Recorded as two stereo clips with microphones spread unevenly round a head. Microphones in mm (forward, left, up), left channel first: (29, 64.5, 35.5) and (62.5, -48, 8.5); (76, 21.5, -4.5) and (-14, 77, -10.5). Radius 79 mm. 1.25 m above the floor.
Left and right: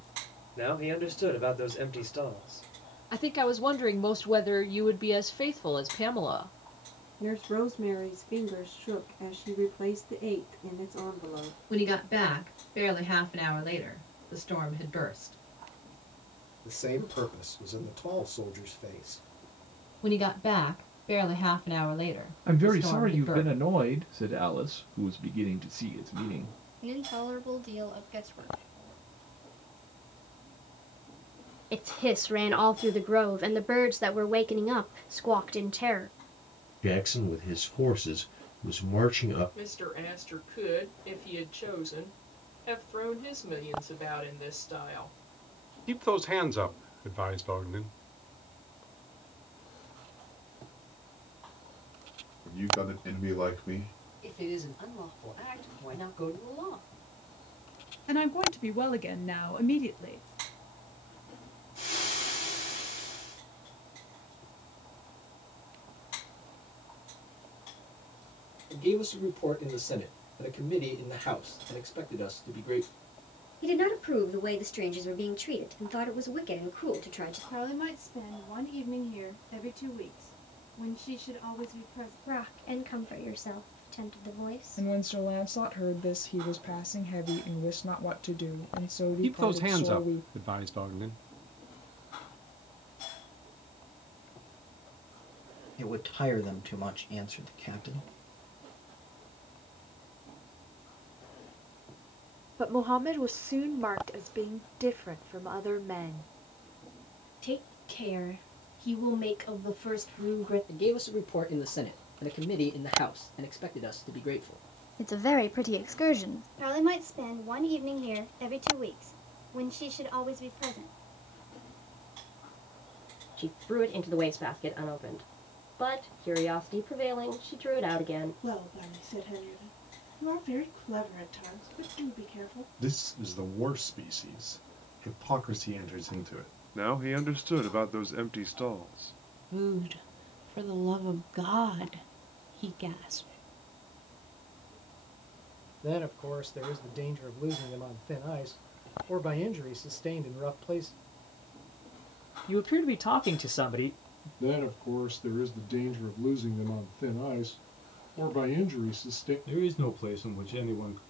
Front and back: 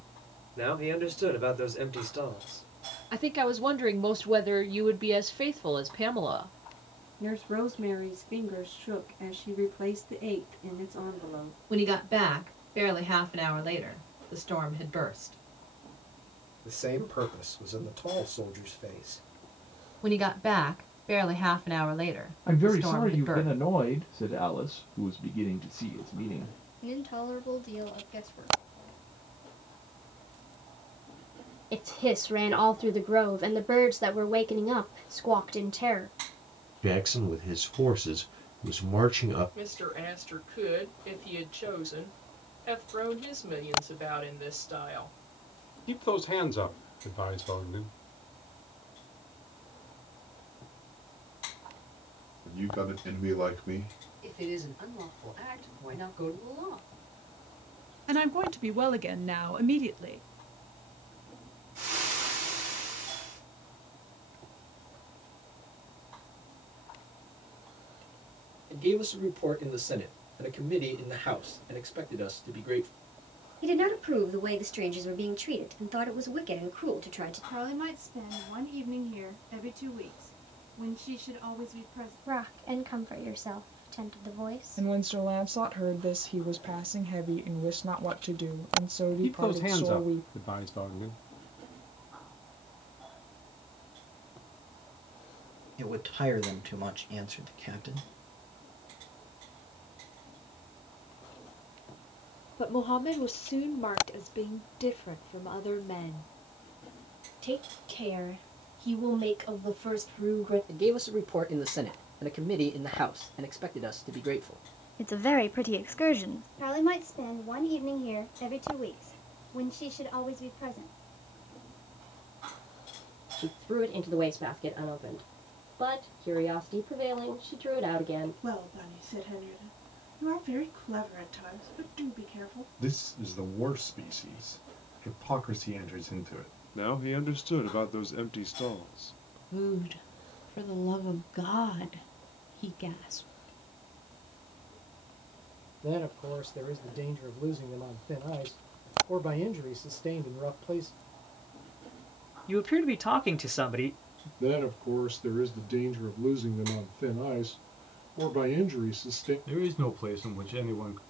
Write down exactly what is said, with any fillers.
Now he understood about those empty stalls. I think I was wondering most whether you would be as faithful as Pamela. Nurse Rosemary's fingers shook as she replaced the eighth in its envelope. When he got back, barely half an hour later, the storm had burst. The same purpose was in the tall soldier's face. When he got back, barely half an hour later, I'm very sorry you've been annoyed, said Alice, who was beginning to see its meaning. The intolerable deal of guesswork. Its hiss ran all through the grove, and the birds that were wakening up squawked in terror. Jackson, with his forces, was marching up. Mister Astor could, if he had chosen, have thrown his millions about in this style. Keep those hands up, advised Ogden. Have you got an enemy like me? If it is an unlawful act, why not go to the law? And I'm going to be well again now, immediately. He gave us a report in the Senate and a committee in the House and expected us to be grateful. He did not approve the way the strangers were being treated and thought it was wicked and cruel to try to... Carly might spend one evening here every two weeks, when she should always be present. Rock and comfort yourself, tempted the voice. And when Sir Lancelot heard this, he was passing heavy and wist not what to do, and so departed. Keep those hands up, weep. Advised Ogden. It would tire them too much, answered the captain. But Mohammed was soon marked as being different from other men. Take care. He will make of the first fruit. It gave us a report in the Senate and a committee in the House and expected us to be grateful. It's a very pretty excursion. Carly might spend one evening here every two weeks, when she should always be present. She threw it into the wastebasket unopened. But, curiosity prevailing, she drew it out again. Well, Bunny, said Henrietta, you are very clever at times, but do be careful. This is the worst species. Hypocrisy enters into it. Now he understood about those empty stalls. Food. For the love of God, he gasped. Then, of course, there is the danger of losing them on thin ice, or by injury sustained in rough places. You appear to be talking to somebody. Then, of course, there is the danger of losing them on thin ice, or by injury sustained. There is no place in which anyone could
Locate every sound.
0.6 s a man speaking: 140° left, 3 m
3.1 s a woman speaking: 165° left, 0.6 m
7.2 s a woman speaking: 155° left, 3 m
11.7 s a woman speaking: 135° left, 2.5 m
16.6 s a man speaking: 155° left, 3.5 m
20.0 s a woman speaking: 70° left, 1.1 m
22.5 s a man speaking: 105° right, 0.6 m
26.8 s a woman speaking: 55° right, 1.0 m
31.7 s a woman speaking: 150° right, 0.7 m
36.8 s a man speaking: 110° left, 1.9 m
39.5 s a woman speaking: 160° left, 3.5 m
45.9 s a man speaking: straight ahead, 1.0 m
52.5 s a man speaking: 170° right, 1.8 m
54.2 s a woman speaking: 160° left, 3.5 m
58.1 s a woman speaking: 150° left, 0.5 m
61.8 s frying: 155° left, 3 m
68.7 s a man speaking: 160° left, 2.5 m
73.6 s a woman speaking: 145° left, 1.5 m
77.5 s a woman speaking: 165° left, 3 m
82.3 s a woman speaking: 100° left, 1.4 m
84.8 s a woman speaking: 110° left, 0.8 m
89.2 s a man speaking: 90° right, 0.5 m
95.8 s a man speaking: 165° left, 1.6 m
102.6 s a woman speaking: 5° right, 1.0 m
107.4 s a woman speaking: 120° left, 2.5 m
110.7 s a man speaking: 90° left, 0.9 m
115.0 s a woman speaking: 40° left, 0.6 m
116.6 s a woman speaking: 80° right, 1.1 m
123.4 s a woman speaking: 165° right, 0.8 m
128.4 s a woman speaking: 160° left, 3 m
132.8 s a man speaking: 135° right, 1.2 m
136.8 s a man speaking: straight ahead, 0.6 m
139.5 s a woman speaking: 40° right, 0.7 m
145.8 s a man speaking: 150° right, 1.0 m
152.5 s a man speaking: 60° left, 0.7 m
154.4 s a man speaking: 175° left, 2 m
159.5 s a man speaking: 85° left, 1.3 m